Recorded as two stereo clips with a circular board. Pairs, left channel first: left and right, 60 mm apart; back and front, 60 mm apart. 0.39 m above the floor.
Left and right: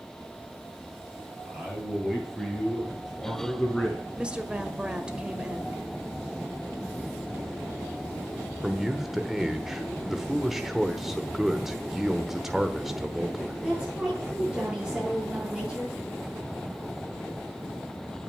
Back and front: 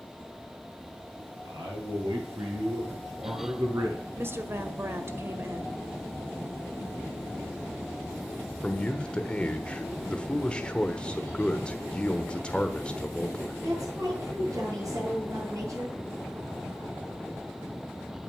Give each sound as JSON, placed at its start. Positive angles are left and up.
{"t": 1.4, "sound": "a man speaking", "azimuth_deg": -5, "distance_m": 7.5}
{"t": 4.2, "sound": "a woman speaking", "azimuth_deg": -20, "distance_m": 1.8}
{"t": 8.6, "sound": "a man speaking", "azimuth_deg": -170, "distance_m": 1.1}
{"t": 13.6, "sound": "a woman speaking", "azimuth_deg": -10, "distance_m": 6.5}